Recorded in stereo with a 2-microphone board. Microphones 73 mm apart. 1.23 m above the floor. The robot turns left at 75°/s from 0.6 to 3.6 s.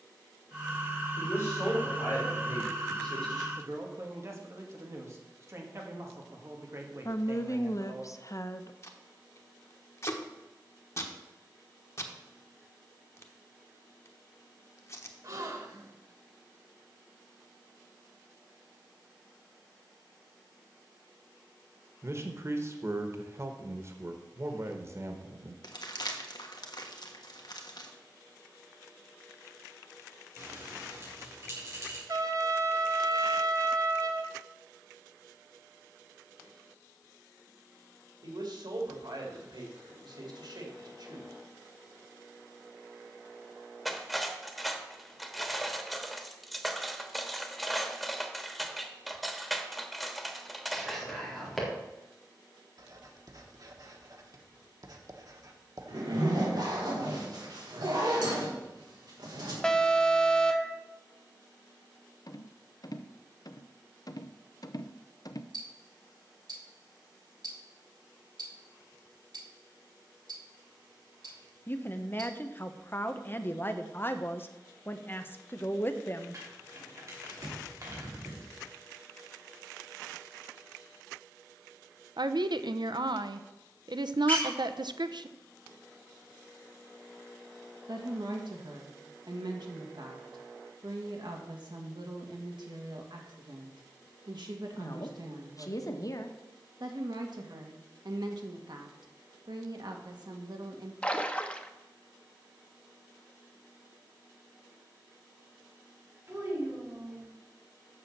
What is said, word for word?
This told the pilot, the sixty. The girl clinging desperately to the noose, strained every muscle to hold the great weight. Her moving lips had mission priests were to help in this work, more by example. He was sole proprietor of paper, his face to shape as to choose. You can imagine how proud and delighted I was when asked to go with them. I read it in your eye. It is not of that description. Let him write to her and mention the fact, bringing it up as some little immaterial accident, and she would no, understand. She isn't here. Let him write to her and mention the fact, bringing it up as some little immaterial.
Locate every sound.
1.2 s a man speaking: 55° left, 5 m; by 3.5 s 120° right, 5 m
3.6 s a man speaking: 40° right (ahead or behind), 2 m
7.0 s a woman speaking: 45° left (ahead or behind), 0.7 m
8.8 s tape being pulled: 40° left (ahead or behind), 1.2 m
15.2 s a gasp: 50° right (ahead or behind), 1.6 m
22.0 s a man speaking: 35° right (ahead or behind), 1.2 m
25.6 s crumpling: 65° left (ahead or behind), 1.3 m
30.4 s a bell: 40° right (ahead or behind), 4 m
32.1 s a trumpet: 50° right (ahead or behind), 1.0 m
38.2 s a man speaking: 75° right (ahead or behind), 2.5 m
43.9 s cutlery clinking: centre (ahead or behind), 1.1 m
50.7 s whispering: centre (ahead or behind), 4 m
52.8 s writing: 55° right (ahead or behind), 1.3 m
55.9 s a zipper: 70° right (ahead or behind), 3.5 m
59.6 s an alarm: 10° left (ahead or behind), 0.7 m
62.3 s a rattle: 55° left (ahead or behind), 0.6 m
65.5 s ticking: 70° right (ahead or behind), 2 m
71.7 s a woman speaking: 30° left (ahead or behind), 0.8 m
76.3 s crumpling: 50° right (ahead or behind), 3.5 m
82.2 s a woman speaking: 75° right (ahead or behind), 0.6 m
84.3 s a squeak: 25° left (ahead or behind), 4 m
87.9 s a woman speaking: 75° right (ahead or behind), 2 m
94.8 s a woman speaking: 50° left (ahead or behind), 1.1 m
96.8 s a woman speaking: 70° right (ahead or behind), 1.6 m
101.0 s a splash: 20° left (ahead or behind), 0.7 m
106.3 s a child speaking: 40° right (ahead or behind), 4.5 m